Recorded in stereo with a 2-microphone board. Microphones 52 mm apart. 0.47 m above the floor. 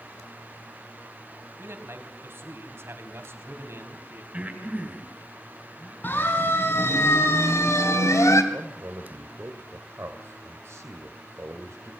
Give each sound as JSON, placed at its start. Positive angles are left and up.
{"t": 1.6, "sound": "a man speaking", "side_deg": -50, "distance_m": 4.0}
{"t": 4.3, "sound": "breathing", "side_deg": -30, "distance_m": 8.0}
{"t": 6.0, "sound": "a siren", "side_deg": 40, "distance_m": 4.5}
{"t": 8.5, "sound": "a man speaking", "side_deg": -55, "distance_m": 2.5}